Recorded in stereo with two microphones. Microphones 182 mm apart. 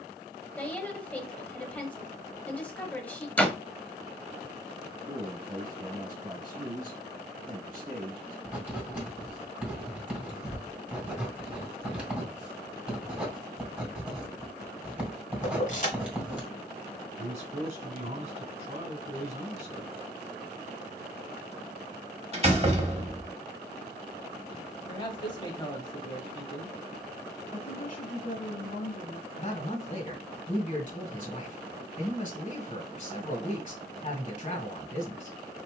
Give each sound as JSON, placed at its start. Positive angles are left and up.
{"t": 0.6, "sound": "a woman speaking", "side_deg": 10, "distance_m": 1.0}
{"t": 3.4, "sound": "a door slam", "side_deg": 10, "distance_m": 0.7}
{"t": 5.0, "sound": "a man speaking", "side_deg": -35, "distance_m": 1.7}
{"t": 8.4, "sound": "writing", "side_deg": -5, "distance_m": 2.0}
{"t": 15.4, "sound": "keys jangling", "side_deg": 45, "distance_m": 1.1}
{"t": 17.2, "sound": "a man speaking", "side_deg": -40, "distance_m": 1.4}
{"t": 22.3, "sound": "a door slam", "side_deg": -35, "distance_m": 1.0}
{"t": 24.9, "sound": "a man speaking", "side_deg": 25, "distance_m": 1.2}
{"t": 27.5, "sound": "a woman speaking", "side_deg": 50, "distance_m": 2.0}
{"t": 29.4, "sound": "a man speaking", "side_deg": 35, "distance_m": 2.5}